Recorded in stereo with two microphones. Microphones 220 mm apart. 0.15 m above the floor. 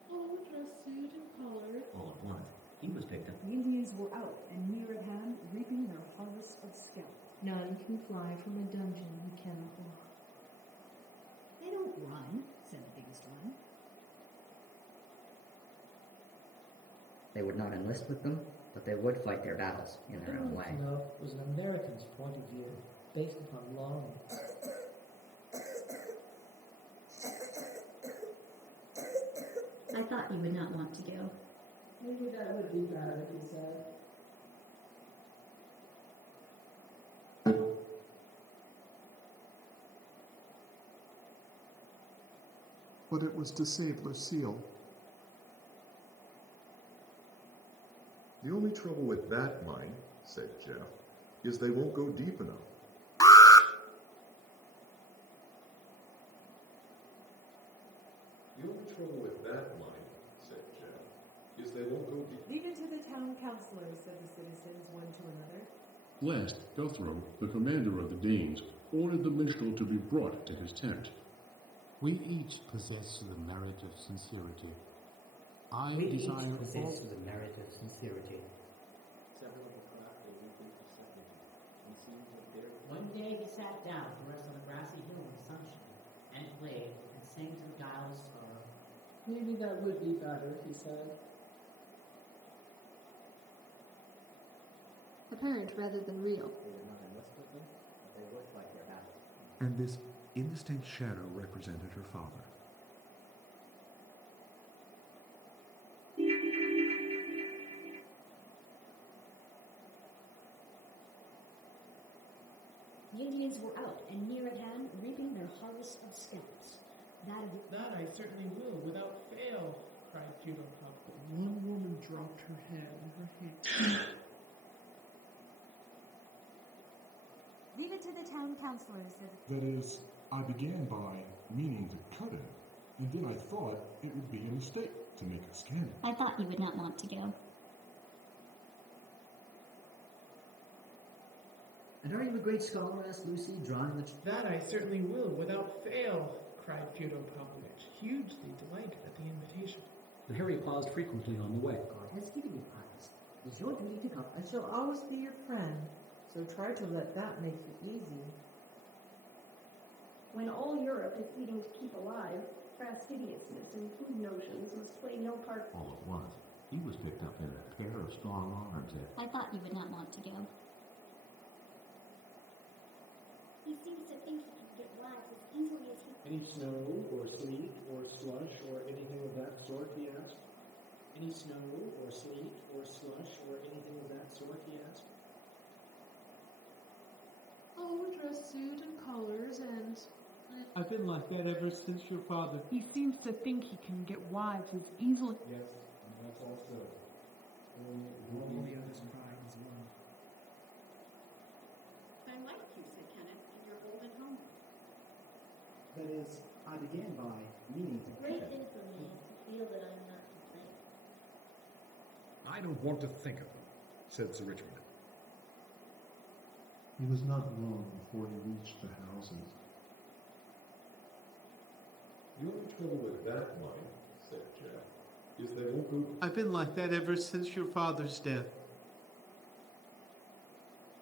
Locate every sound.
0.1 s a woman speaking: 65° right (ahead or behind), 5 m
1.9 s a man speaking: 60° right (ahead or behind), 3.5 m
3.4 s a woman speaking: 10° right (ahead or behind), 9 m
7.4 s a woman speaking: 40° left (ahead or behind), 3.5 m
11.6 s a woman speaking: 35° right (ahead or behind), 2 m
17.4 s a man speaking: 45° left (ahead or behind), 2 m
20.1 s a man speaking: 25° left (ahead or behind), 3 m
24.3 s a cough: 15° right (ahead or behind), 2.5 m
29.9 s a woman speaking: 65° right (ahead or behind), 2.5 m
32.0 s a woman speaking: 65° left (ahead or behind), 8 m
37.5 s a guitar: 15° left (ahead or behind), 5 m
43.1 s a woman speaking: 15° right (ahead or behind), 1.1 m
48.4 s a man speaking: 15° right (ahead or behind), 1.9 m
53.2 s an alarm: 15° left (ahead or behind), 1.2 m
58.5 s a man speaking: 80° left, 9 m
62.5 s a woman speaking: 15° right (ahead or behind), 4 m
66.2 s a man speaking: 20° right (ahead or behind), 2 m
72.0 s a man speaking: 20° right (ahead or behind), 1.2 m
75.9 s a man speaking: 45° left (ahead or behind), 5 m
79.3 s a man speaking: 70° right (ahead or behind), 4.5 m
82.8 s a man speaking: 75° left (ahead or behind), 8 m
89.3 s a woman speaking: 20° left (ahead or behind), 6 m
95.3 s a woman speaking: 20° right (ahead or behind), 1.5 m
96.6 s a man speaking: 25° right (ahead or behind), 7 m
99.6 s a man speaking: centre (ahead or behind), 1.4 m
106.2 s a ringtone: 25° right (ahead or behind), 0.9 m
113.1 s a woman speaking: 55° left (ahead or behind), 3.5 m
117.7 s a woman speaking: 65° right (ahead or behind), 3 m
121.1 s a woman speaking: 40° right (ahead or behind), 1.8 m
123.6 s a gasp: 70° left (ahead or behind), 7.5 m
127.8 s a woman speaking: 15° right (ahead or behind), 1.0 m
129.5 s a man speaking: 30° right (ahead or behind), 2.0 m
136.0 s a woman speaking: 25° right (ahead or behind), 1.5 m
142.0 s a man speaking: 45° right (ahead or behind), 1.7 m
144.2 s a woman speaking: 60° right (ahead or behind), 3 m
150.3 s a man speaking: 60° left (ahead or behind), 2.5 m
151.9 s a man speaking: 20° right (ahead or behind), 10 m
154.3 s a woman speaking: 15° right (ahead or behind), 4 m
160.3 s a woman speaking: 5° left (ahead or behind), 6 m
165.7 s a man speaking: 20° left (ahead or behind), 1.7 m
169.2 s a woman speaking: 25° left (ahead or behind), 1.4 m
173.7 s a woman speaking: 60° right (ahead or behind), 5 m
176.2 s a man speaking: 5° right (ahead or behind), 5 m
181.1 s a man speaking: 70° left (ahead or behind), 3.5 m
187.8 s a woman speaking: 20° left (ahead or behind), 2.5 m
190.8 s a man speaking: 25° left (ahead or behind), 1.2 m
192.7 s a woman speaking: 5° right (ahead or behind), 1.4 m
195.4 s a man speaking: 60° left (ahead or behind), 5 m
198.2 s a man speaking: 50° right (ahead or behind), 3 m
202.3 s a woman speaking: 70° right (ahead or behind), 3.5 m
205.9 s a man speaking: 15° right (ahead or behind), 6.5 m
208.1 s a woman speaking: 55° left (ahead or behind), 5 m
212.4 s a man speaking: 55° right (ahead or behind), 2.0 m
217.0 s a man speaking: 20° left (ahead or behind), 2 m
222.4 s a man speaking: 40° left (ahead or behind), 7.5 m
226.2 s a man speaking: centre (ahead or behind), 1.2 m